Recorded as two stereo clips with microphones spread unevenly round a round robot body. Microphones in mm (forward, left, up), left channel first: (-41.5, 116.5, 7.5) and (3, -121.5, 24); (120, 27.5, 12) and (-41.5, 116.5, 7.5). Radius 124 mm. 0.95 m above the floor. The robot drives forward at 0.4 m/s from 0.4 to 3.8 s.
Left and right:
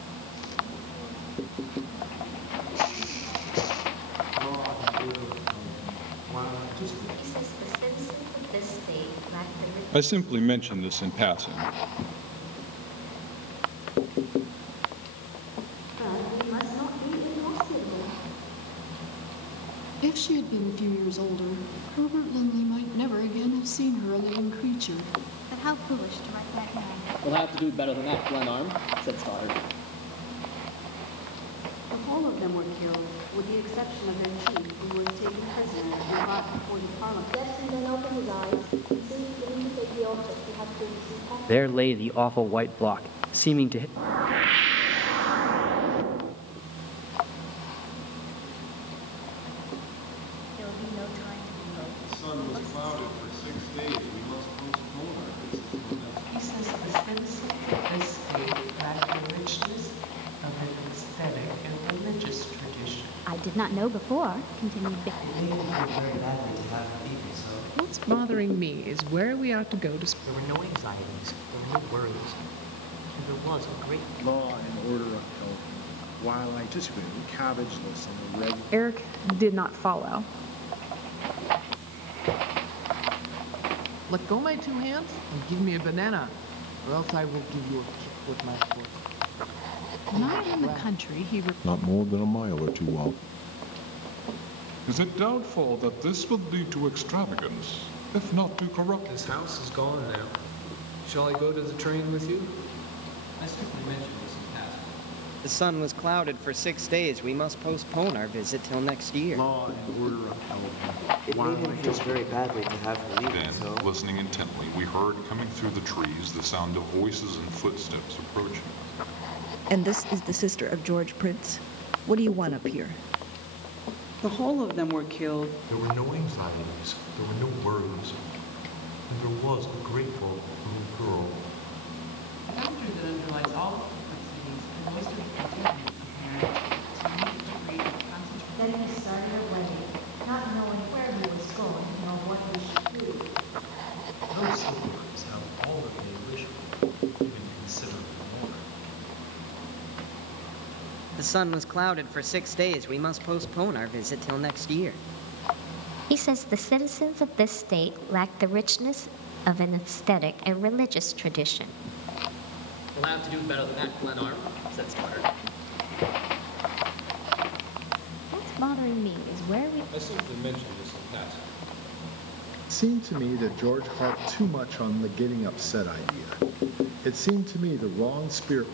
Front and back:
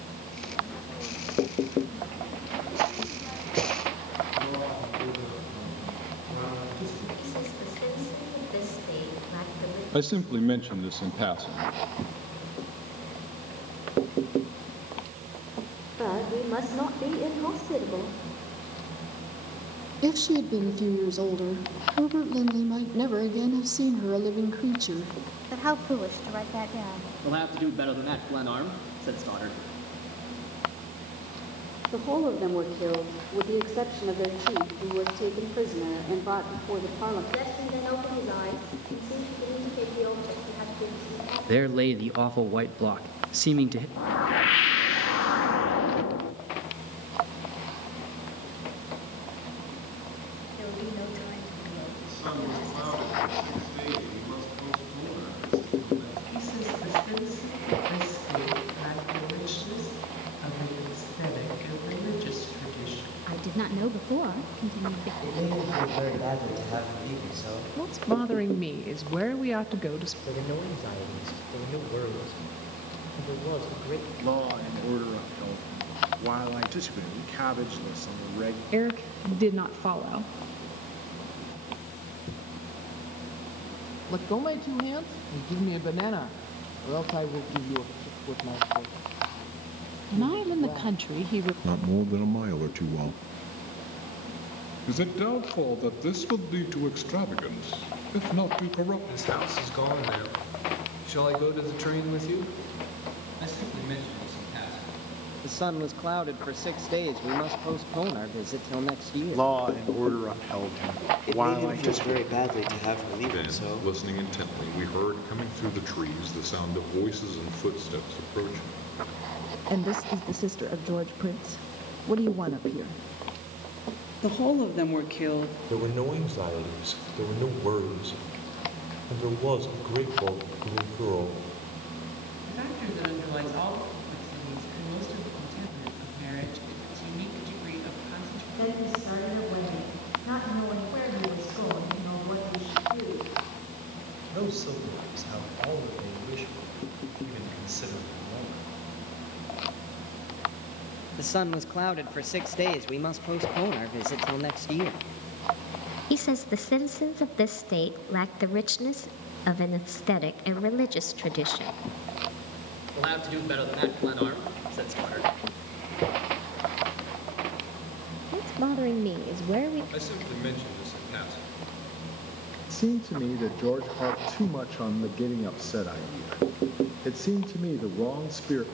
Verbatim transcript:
Is this offensive at this stage, not deliberate? I simply mentioned this in passing. But we must not be inhospitable. If she had been a few years older, Herbert Lindley might never again have seen her a living creature. But how foolish to write that down. We'll have to do better than that, Glenarm, said Stoddard. The whole of them were killed, with the exception of their chief, who was taken prisoner and brought before the Parliament. Destin then opened his eyes, and seemed beginning to take the oath that he had previously. There lay the awful white block, seeming to hit. Not know before, continued Vicky. It made me feel very badly to have her leave me, so... What's bothering me is where we ought to go to... There were no anxieties, there were no worries, and there was a great... Law and order upheld, while I disagree with cabbageless on the reg... Eric did not follow. Let go my two hands and give me a banana, or else I will give you a kick with my foot. When I am in the country, he... Not more than a mile or two off. Is it doubtful that this would lead to extravagance, if not to corrupt? This house is gone now. Shall I go to the train with you? I simply mentioned this in passing. The sun was clouded for six days. We must postpone our visit till next year. Law and order upheld him. It While made him feel very badly to have her leave him, so... Listening intently, we heard coming through the trees the sound of voices and footsteps approaching. And this is the sister of George Prince. What do you want up here? The whole of them were killed. There were no anxieties, there were no worries, and there was a grateful little girl. A factor that underlies all complexities and most of the contentment of marriage is a unique degree of concentration. Then he started away, not knowing where he was going nor what he should do. Those Silverers have all that they wish for, even considerably more. The sun was clouded for six days. We must postpone our visit till next year. He says the citizens of this state lack the richness of an aesthetic and religious tradition. We'll have to do better than that, Glenarm, said Stoddard. What's bothering me is where we... I simply mentioned this in passing. It seemed to me that George harped too much on the getting upset idea. It seemed to me the wrong spirit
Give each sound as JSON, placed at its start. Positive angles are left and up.
{"t": 4.4, "sound": "a man speaking", "azimuth_deg": -150, "distance_m": 7.5}
{"t": 7.2, "sound": "a woman speaking", "azimuth_deg": -55, "distance_m": 4.5}
{"t": 9.9, "sound": "a man speaking", "azimuth_deg": -140, "distance_m": 1.0}
{"t": 16.0, "sound": "a woman speaking", "azimuth_deg": 65, "distance_m": 4.0}
{"t": 20.0, "sound": "a woman speaking", "azimuth_deg": 80, "distance_m": 1.9}
{"t": 25.5, "sound": "a woman speaking", "azimuth_deg": 75, "distance_m": 2.0}
{"t": 27.2, "sound": "a man speaking", "azimuth_deg": 165, "distance_m": 1.5}
{"t": 31.9, "sound": "a woman speaking", "azimuth_deg": 80, "distance_m": 2.5}
{"t": 37.3, "sound": "a woman speaking", "azimuth_deg": -5, "distance_m": 3.5}
{"t": 41.5, "sound": "a man speaking", "azimuth_deg": 180, "distance_m": 0.8}
{"t": 44.0, "sound": "a whoosh", "azimuth_deg": -35, "distance_m": 0.8}
{"t": 50.6, "sound": "a woman speaking", "azimuth_deg": 10, "distance_m": 4.5}
{"t": 52.0, "sound": "a man speaking", "azimuth_deg": 170, "distance_m": 8.5}
{"t": 56.3, "sound": "a woman speaking", "azimuth_deg": -70, "distance_m": 6.0}
{"t": 63.3, "sound": "a woman speaking", "azimuth_deg": -165, "distance_m": 1.1}
{"t": 65.2, "sound": "a man speaking", "azimuth_deg": 85, "distance_m": 6.0}
{"t": 67.8, "sound": "a woman speaking", "azimuth_deg": -120, "distance_m": 1.1}
{"t": 70.3, "sound": "a man speaking", "azimuth_deg": -90, "distance_m": 3.0}
{"t": 74.2, "sound": "a man speaking", "azimuth_deg": 145, "distance_m": 1.6}
{"t": 78.7, "sound": "a woman speaking", "azimuth_deg": -160, "distance_m": 1.2}
{"t": 84.1, "sound": "a woman speaking", "azimuth_deg": -95, "distance_m": 1.2}
{"t": 90.1, "sound": "a woman speaking", "azimuth_deg": 90, "distance_m": 0.6}
{"t": 91.6, "sound": "a man speaking", "azimuth_deg": 160, "distance_m": 0.7}
{"t": 94.9, "sound": "a man speaking", "azimuth_deg": -70, "distance_m": 1.7}
{"t": 99.1, "sound": "a man speaking", "azimuth_deg": -40, "distance_m": 3.0}
{"t": 103.4, "sound": "a man speaking", "azimuth_deg": 130, "distance_m": 9.0}
{"t": 105.4, "sound": "a man speaking", "azimuth_deg": -140, "distance_m": 0.7}
{"t": 109.3, "sound": "a man speaking", "azimuth_deg": 65, "distance_m": 1.7}
{"t": 111.3, "sound": "a man speaking", "azimuth_deg": 20, "distance_m": 3.0}
{"t": 113.2, "sound": "a man speaking", "azimuth_deg": -75, "distance_m": 2.0}
{"t": 119.7, "sound": "a woman speaking", "azimuth_deg": -140, "distance_m": 0.6}
{"t": 124.2, "sound": "a woman speaking", "azimuth_deg": 15, "distance_m": 1.9}
{"t": 125.7, "sound": "a man speaking", "azimuth_deg": 95, "distance_m": 3.5}
{"t": 132.5, "sound": "a woman speaking", "azimuth_deg": 125, "distance_m": 6.0}
{"t": 138.6, "sound": "a woman speaking", "azimuth_deg": -50, "distance_m": 5.0}
{"t": 144.3, "sound": "a man speaking", "azimuth_deg": 125, "distance_m": 5.0}
{"t": 151.2, "sound": "a man speaking", "azimuth_deg": -60, "distance_m": 0.7}
{"t": 156.1, "sound": "a woman speaking", "azimuth_deg": -55, "distance_m": 0.8}
{"t": 162.9, "sound": "a man speaking", "azimuth_deg": 140, "distance_m": 4.0}
{"t": 168.3, "sound": "a woman speaking", "azimuth_deg": 105, "distance_m": 0.9}
{"t": 169.9, "sound": "a man speaking", "azimuth_deg": -10, "distance_m": 4.5}
{"t": 172.7, "sound": "a man speaking", "azimuth_deg": -120, "distance_m": 1.2}